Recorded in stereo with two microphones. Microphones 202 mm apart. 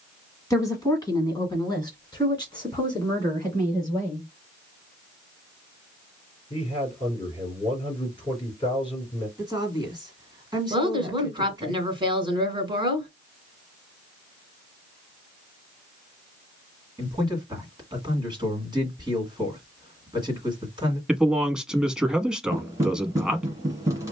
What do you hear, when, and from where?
0.5 s a woman speaking: 15° left (ahead or behind), 1.6 m; by 4.3 s 20° left (ahead or behind), 3 m
6.5 s a man speaking: 25° left (ahead or behind), 3.5 m
9.4 s a woman speaking: 20° right (ahead or behind), 1.6 m
10.7 s a woman speaking: 25° right (ahead or behind), 1.6 m
17.0 s a man speaking: 20° right (ahead or behind), 1.8 m
21.1 s a man speaking: 5° right (ahead or behind), 1.0 m
22.5 s knocking: 15° right (ahead or behind), 1.6 m